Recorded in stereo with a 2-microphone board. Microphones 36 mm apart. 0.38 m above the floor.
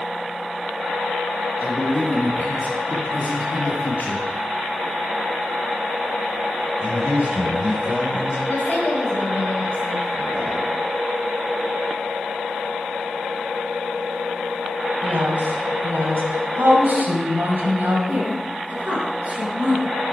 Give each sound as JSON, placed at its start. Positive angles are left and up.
{"t": 1.6, "sound": "a man speaking", "side_deg": 50, "distance_m": 5.0}
{"t": 6.8, "sound": "a man speaking", "side_deg": -35, "distance_m": 3.5}
{"t": 8.5, "sound": "a woman speaking", "side_deg": 55, "distance_m": 2.5}
{"t": 15.0, "sound": "a woman speaking", "side_deg": -60, "distance_m": 2.0}
{"t": 18.1, "sound": "a woman speaking", "side_deg": -35, "distance_m": 5.0}